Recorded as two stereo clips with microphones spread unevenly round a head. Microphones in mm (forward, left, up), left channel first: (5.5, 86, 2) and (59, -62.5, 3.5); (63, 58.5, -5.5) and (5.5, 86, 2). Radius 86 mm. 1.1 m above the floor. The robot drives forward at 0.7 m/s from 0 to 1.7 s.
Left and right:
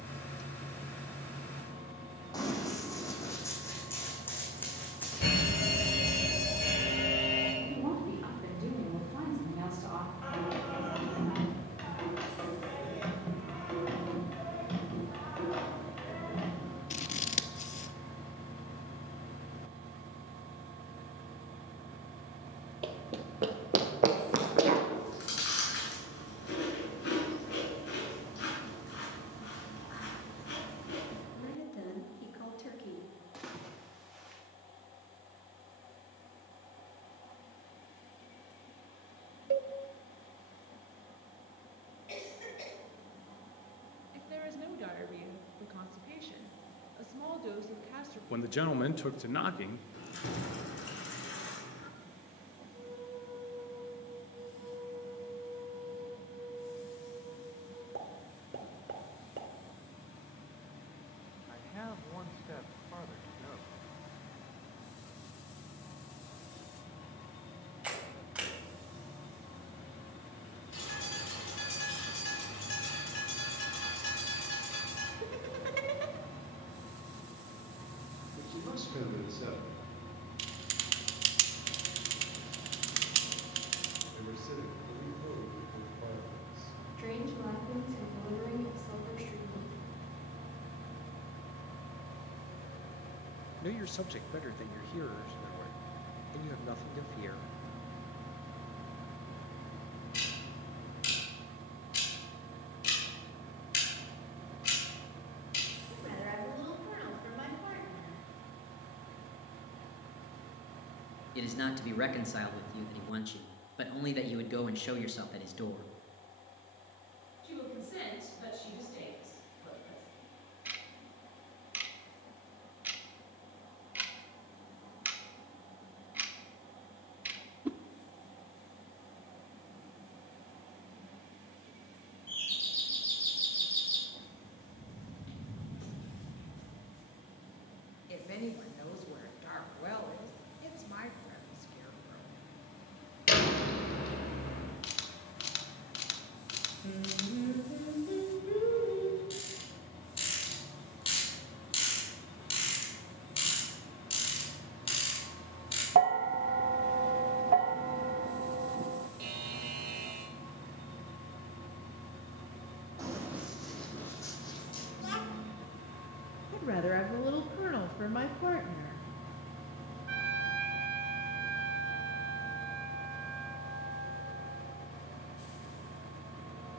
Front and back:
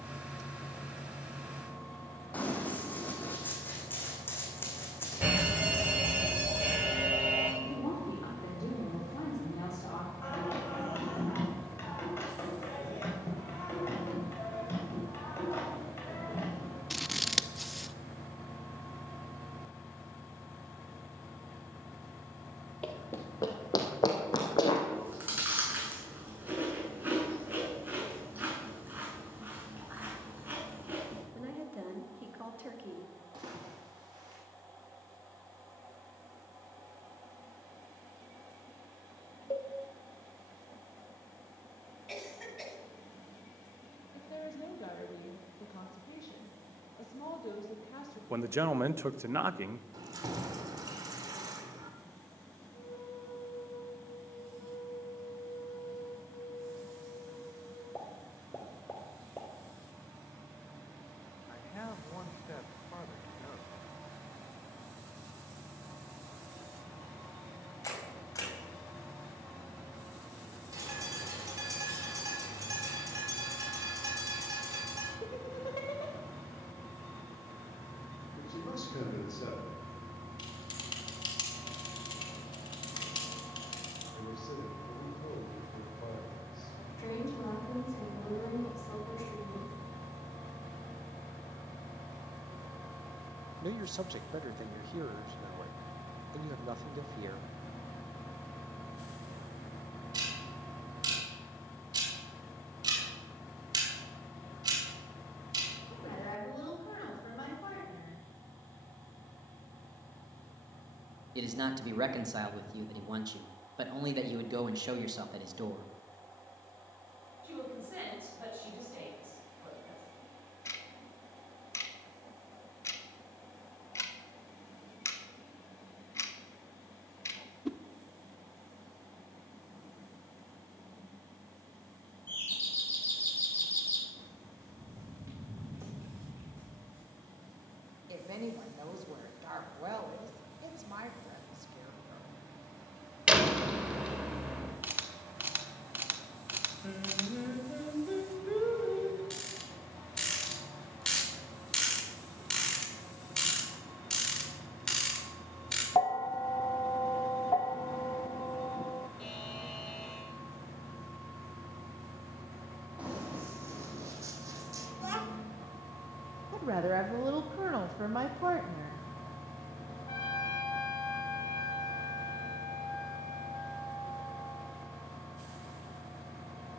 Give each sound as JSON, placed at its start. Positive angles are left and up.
{"t": 2.3, "sound": "running footsteps", "azimuth_deg": 45, "distance_m": 3.0}
{"t": 5.2, "sound": "a fire alarm", "azimuth_deg": 85, "distance_m": 6.5}
{"t": 7.6, "sound": "a woman speaking", "azimuth_deg": 0, "distance_m": 3.5}
{"t": 10.2, "sound": "singing", "azimuth_deg": 25, "distance_m": 4.5}
{"t": 16.9, "sound": "scissors", "azimuth_deg": 70, "distance_m": 0.8}
{"t": 22.8, "sound": "running footsteps", "azimuth_deg": -105, "distance_m": 1.3}
{"t": 24.9, "sound": "chewing", "azimuth_deg": 95, "distance_m": 5.5}
{"t": 31.4, "sound": "a woman speaking", "azimuth_deg": 95, "distance_m": 2.5}
{"t": 33.3, "sound": "a splash", "azimuth_deg": -160, "distance_m": 2.5}
{"t": 39.5, "sound": "a cowbell", "azimuth_deg": -80, "distance_m": 1.0}
{"t": 42.1, "sound": "a cough", "azimuth_deg": 65, "distance_m": 9.5}
{"t": 44.1, "sound": "a woman speaking", "azimuth_deg": -55, "distance_m": 1.7}
{"t": 48.3, "sound": "a man speaking", "azimuth_deg": 105, "distance_m": 0.8}
{"t": 49.9, "sound": "keys jangling", "azimuth_deg": 140, "distance_m": 2.0}
{"t": 52.7, "sound": "a flute", "azimuth_deg": -20, "distance_m": 3.5}
{"t": 58.0, "sound": "a pop", "azimuth_deg": -105, "distance_m": 2.0}
{"t": 61.5, "sound": "a man speaking", "azimuth_deg": 30, "distance_m": 1.3}
{"t": 67.8, "sound": "a camera shutter", "azimuth_deg": 10, "distance_m": 6.0}
{"t": 70.7, "sound": "a bird", "azimuth_deg": 120, "distance_m": 8.5}
{"t": 75.2, "sound": "laughter", "azimuth_deg": -70, "distance_m": 1.0}
{"t": 78.4, "sound": "a man speaking", "azimuth_deg": -10, "distance_m": 3.5}
{"t": 80.4, "sound": "typing on a keyboard", "azimuth_deg": -80, "distance_m": 1.1}
{"t": 84.1, "sound": "a man speaking", "azimuth_deg": -35, "distance_m": 3.5}
{"t": 87.0, "sound": "a woman speaking", "azimuth_deg": 15, "distance_m": 6.0}
{"t": 93.6, "sound": "a man speaking", "azimuth_deg": 140, "distance_m": 0.5}
{"t": 100.1, "sound": "ticking", "azimuth_deg": 150, "distance_m": 4.5}
{"t": 105.9, "sound": "a woman speaking", "azimuth_deg": -20, "distance_m": 5.0}
{"t": 111.3, "sound": "a man speaking", "azimuth_deg": 140, "distance_m": 1.2}
{"t": 117.4, "sound": "a woman speaking", "azimuth_deg": 95, "distance_m": 7.0}
{"t": 120.7, "sound": "ticking", "azimuth_deg": 10, "distance_m": 1.7}
{"t": 127.7, "sound": "a whoosh", "azimuth_deg": -135, "distance_m": 0.6}
{"t": 132.3, "sound": "a doorbell", "azimuth_deg": 30, "distance_m": 5.5}
{"t": 134.1, "sound": "footsteps", "azimuth_deg": 120, "distance_m": 8.5}
{"t": 138.1, "sound": "a woman speaking", "azimuth_deg": 135, "distance_m": 2.0}
{"t": 143.3, "sound": "a door slam", "azimuth_deg": 80, "distance_m": 3.0}
{"t": 144.8, "sound": "a camera shutter", "azimuth_deg": 100, "distance_m": 1.4}
{"t": 146.8, "sound": "singing", "azimuth_deg": 70, "distance_m": 2.5}
{"t": 149.3, "sound": "a rattle", "azimuth_deg": 55, "distance_m": 4.0}
{"t": 155.9, "sound": "a bell", "azimuth_deg": -70, "distance_m": 0.5}
{"t": 159.2, "sound": "a buzzer", "azimuth_deg": -105, "distance_m": 1.2}
{"t": 163.0, "sound": "running footsteps", "azimuth_deg": -140, "distance_m": 1.7}
{"t": 165.0, "sound": "a child speaking", "azimuth_deg": 105, "distance_m": 2.5}
{"t": 166.5, "sound": "a woman speaking", "azimuth_deg": 135, "distance_m": 0.7}
{"t": 170.1, "sound": "a trumpet", "azimuth_deg": -70, "distance_m": 3.0}